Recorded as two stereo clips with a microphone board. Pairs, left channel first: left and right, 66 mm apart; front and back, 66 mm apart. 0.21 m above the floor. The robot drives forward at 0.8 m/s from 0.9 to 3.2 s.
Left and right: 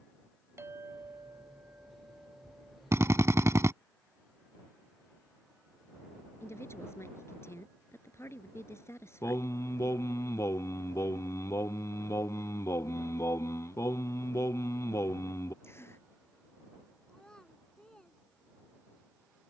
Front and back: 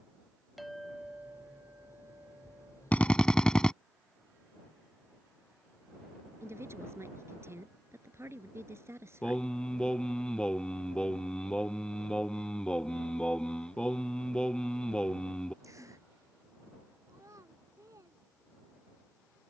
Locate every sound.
0.6 s a clink: 90° right; by 2.8 s 160° right
2.9 s a drill: 60° right; by 3.7 s 75° right
6.4 s a woman speaking: 135° left
9.2 s singing: 70° left
15.6 s a gasp: 140° left
17.1 s a child speaking: 165° left